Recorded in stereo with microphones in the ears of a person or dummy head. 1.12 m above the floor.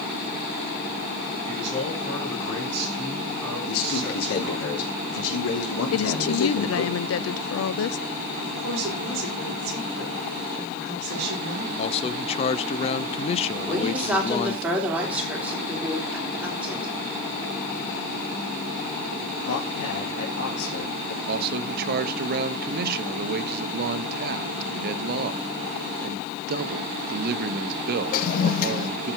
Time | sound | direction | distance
1.4 | a man speaking | 40° right (ahead or behind) | 8.5 m
3.7 | a man speaking | 80° left | 3 m
5.9 | a woman speaking | 65° left (ahead or behind) | 0.6 m
8.4 | a woman speaking | 60° right (ahead or behind) | 4 m
11.8 | a man speaking | 35° left (ahead or behind) | 0.5 m
13.7 | a woman speaking | 5° right (ahead or behind) | 3 m
19.4 | a man speaking | 75° left (ahead or behind) | 1.8 m
21.3 | a man speaking | 55° right (ahead or behind) | 0.7 m
28.1 | a toilet flushing | 50° left (ahead or behind) | 0.9 m